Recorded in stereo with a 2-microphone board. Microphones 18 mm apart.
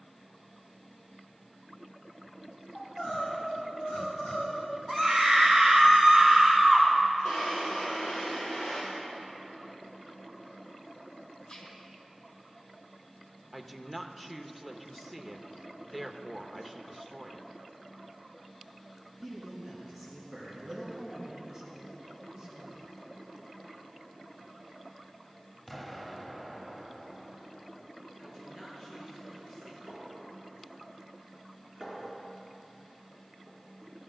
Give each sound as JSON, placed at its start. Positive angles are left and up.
{"t": 2.8, "sound": "crying", "side_deg": 65, "distance_m": 5.0}
{"t": 4.9, "sound": "a scream", "side_deg": -15, "distance_m": 3.5}
{"t": 7.2, "sound": "a drawer", "side_deg": 65, "distance_m": 5.5}
{"t": 11.5, "sound": "whispering", "side_deg": 60, "distance_m": 2.5}
{"t": 13.5, "sound": "a woman speaking", "side_deg": 0, "distance_m": 0.7}
{"t": 19.2, "sound": "a man speaking", "side_deg": 0, "distance_m": 5.0}
{"t": 20.9, "sound": "a woman speaking", "side_deg": -20, "distance_m": 3.0}
{"t": 25.7, "sound": "an explosion", "side_deg": 15, "distance_m": 1.0}
{"t": 28.2, "sound": "a woman speaking", "side_deg": 15, "distance_m": 5.5}
{"t": 29.9, "sound": "a clink", "side_deg": -20, "distance_m": 3.5}